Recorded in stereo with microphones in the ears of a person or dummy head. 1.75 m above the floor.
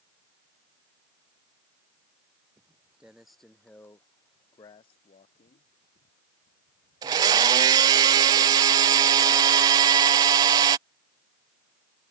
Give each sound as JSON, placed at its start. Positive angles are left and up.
{"t": 2.6, "sound": "footsteps", "side_deg": -10}
{"t": 7.0, "sound": "a blender", "side_deg": -20}